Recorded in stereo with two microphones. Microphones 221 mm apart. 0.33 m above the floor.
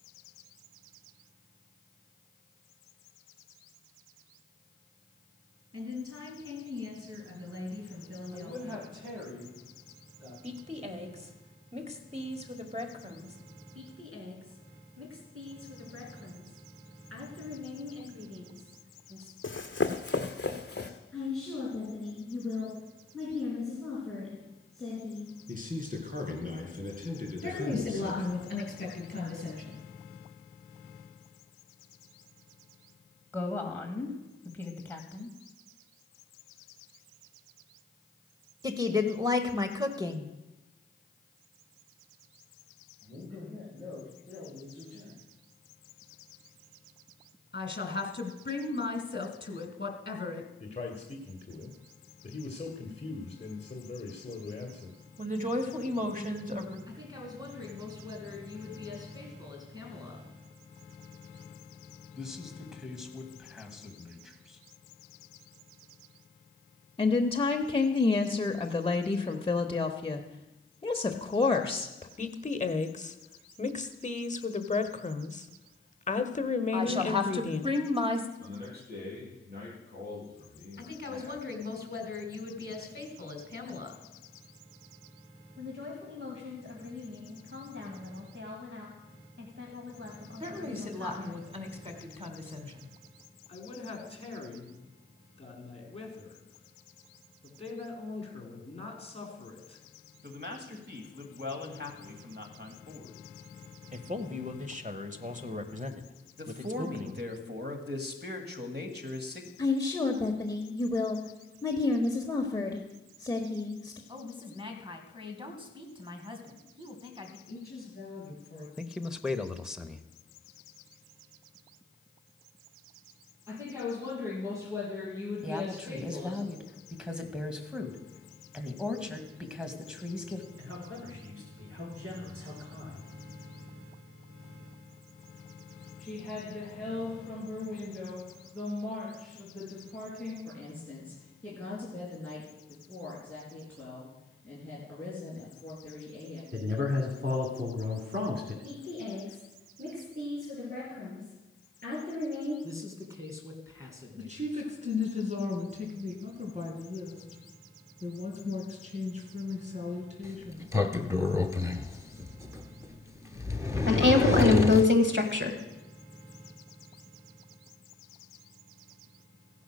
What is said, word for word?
And in time came the answer of the lady from Philadelphia. I would have Terry. Uh, Beat the eggs, mix these with the breadcrumbs. Beat the eggs, mix these with the breadcrumbs. Add the remaining ingredients. I'm sure, Bethany, you will. My dear Missus Lawford, said he. He seized a carving knife and attempted to defend himself. Said Lawton with unexpected condescension. Go on, repeated the captain. Dickie didn't like my cooking. I shall have to bring myself to it, whatever it... He tried speaking to him, but he was so confused and so very slow to answer. When the joyful emotions are... I think I was wondering most whether you would be as faithful as Pamela. This is the case with passive natures. And in time came the answer of the lady from Philadelphia. Yes, of course. Beat the eggs, mix these with the breadcrumbs. Add the remaining ingredients. I shall have to bring my... On the next day, night called for me. I think I was wondering most whether you would be as faithful as Pamela. When the joyful emotions of reunion calmed down a little, they all went out and spent what was left on Beverly said Lawton with unexpected condescension. I would have Terry that night with her, but they that owned her would not suffer it. So the master thief lived well and happily from that time forward. A full view of this shutter is also represented. The with forming, its therefore, of this spiritual nature is sick. I am sure, Bethany, you will. My dear Missus Lawford, said he. Oh, Missus Magpie, pray don't speak to my husband. He will think I can... Each is valued for... I think you must wait a little, Sonny. I think I was wondering most whether you would the be... The apple tree is valued because it bears fruit, and the orchard because the trees give... And how clever she used to be, how generous, how kind. She had beheld from her window the march of the departing. For instance, he had gone to bed the night before, exactly at twelve, and had arisen at four thirty a m It never has a fall of full-grown frogs to eat the eggs, mix these with the breadcrumbs, add the remaining... This is the case with passive nature. The chief extended his arm and taking the other by the wrist. They once more exchanged friendly salutations. Pocket door opening. An ample and imposing structure.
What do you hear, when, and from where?
5.7 s a woman speaking: 80° right, 5.5 m
8.3 s a man speaking: 20° right (ahead or behind), 9.5 m
10.4 s a woman speaking: 30° right (ahead or behind), 1.8 m
13.8 s a woman speaking: 70° right (ahead or behind), 4.5 m
19.4 s running footsteps: 60° left (ahead or behind), 1.2 m; by 20.9 s 45° left (ahead or behind), 2 m
21.1 s a woman speaking: centre (ahead or behind), 4.5 m
25.5 s a man speaking: 35° right (ahead or behind), 3.5 m
27.4 s a woman speaking: 45° left (ahead or behind), 5 m
33.3 s a woman speaking: 10° left (ahead or behind), 2 m
38.6 s a woman speaking: 15° right (ahead or behind), 1.3 m
43.0 s a man speaking: 25° right (ahead or behind), 9.5 m
47.5 s a woman speaking: 45° left (ahead or behind), 2.0 m
50.6 s a man speaking: 30° left (ahead or behind), 1.6 m
55.2 s a woman speaking: 35° right (ahead or behind), 1.7 m
56.9 s a woman speaking: 15° right (ahead or behind), 3 m
62.1 s a man speaking: centre (ahead or behind), 1.9 m
67.0 s a woman speaking: 20° left (ahead or behind), 0.9 m
72.2 s a woman speaking: 30° left (ahead or behind), 1.0 m
76.7 s a woman speaking: 25° right (ahead or behind), 1.4 m
78.4 s a man speaking: 45° right (ahead or behind), 8.5 m
80.8 s a woman speaking: 45° left (ahead or behind), 3 m
85.6 s a woman speaking: 60° right (ahead or behind), 1.9 m
90.4 s a woman speaking: 25° right (ahead or behind), 1.6 m
93.5 s a man speaking: 25° left (ahead or behind), 4 m
100.2 s a man speaking: 50° right (ahead or behind), 2 m
103.9 s a man speaking: 35° right (ahead or behind), 1.2 m
106.4 s a man speaking: 45° right (ahead or behind), 1.8 m
109.6 s a woman speaking: 15° left (ahead or behind), 1.3 m
114.1 s a woman speaking: 20° right (ahead or behind), 2.5 m
117.5 s a woman speaking: 45° left (ahead or behind), 5.5 m
118.8 s a man speaking: 5° right (ahead or behind), 0.9 m
123.5 s a woman speaking: 15° right (ahead or behind), 10 m
125.4 s a woman speaking: 5° right (ahead or behind), 1.9 m
130.6 s a man speaking: 75° right (ahead or behind), 6 m
136.0 s a woman speaking: centre (ahead or behind), 6.5 m
140.4 s a woman speaking: 10° left (ahead or behind), 4.5 m
146.5 s a man speaking: 45° right (ahead or behind), 2.5 m
148.6 s a woman speaking: 40° right (ahead or behind), 6 m
152.6 s a man speaking: 15° right (ahead or behind), 3 m
154.2 s a woman speaking: 30° right (ahead or behind), 3.5 m
160.2 s a sliding door: 15° right (ahead or behind), 0.9 m
163.9 s a woman speaking: 55° right (ahead or behind), 1.6 m